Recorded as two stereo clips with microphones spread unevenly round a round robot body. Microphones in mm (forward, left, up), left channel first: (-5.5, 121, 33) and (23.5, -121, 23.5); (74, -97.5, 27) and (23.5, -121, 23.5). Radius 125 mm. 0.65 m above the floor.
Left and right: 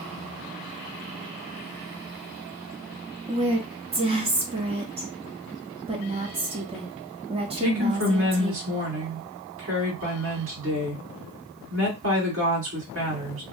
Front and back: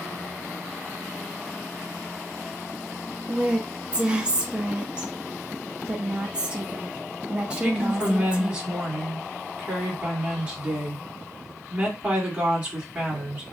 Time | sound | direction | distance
3.3 | a woman speaking | 110° right | 0.6 m
7.6 | a woman speaking | 95° right | 2.0 m